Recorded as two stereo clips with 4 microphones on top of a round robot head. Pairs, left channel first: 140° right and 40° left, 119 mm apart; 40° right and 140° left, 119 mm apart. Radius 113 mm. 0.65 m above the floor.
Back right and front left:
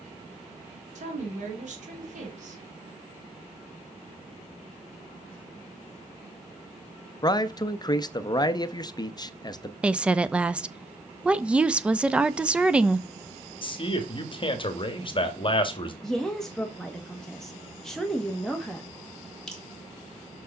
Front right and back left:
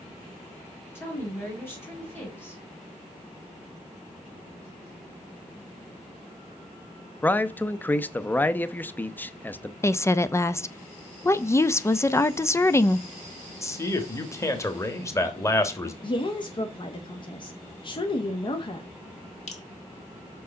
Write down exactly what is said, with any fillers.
Tell me where your strength is. Strive to increase the variety of your speech as the They said at last. What use was it our deserting? See if you can't arrange that last res- Yes, replied the countess. Surely you know her.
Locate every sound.
0.9 s a woman speaking: 30° left, 4 m
7.2 s a man speaking: 105° right, 0.8 m
9.8 s a woman speaking: 25° right, 0.7 m
13.6 s a man speaking: 100° right, 1.5 m
16.0 s a woman speaking: 55° right, 1.2 m
19.5 s dripping: 55° right, 2.5 m